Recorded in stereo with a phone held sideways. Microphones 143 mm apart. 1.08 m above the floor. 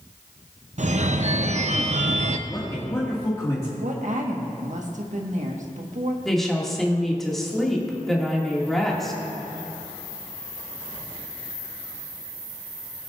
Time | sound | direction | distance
0.8 | a phone ringing | 55° right (ahead or behind) | 0.6 m
2.5 | a man speaking | 20° left (ahead or behind) | 1.8 m
3.8 | a woman speaking | 60° right (ahead or behind) | 1.3 m
6.2 | a woman speaking | 5° left (ahead or behind) | 2 m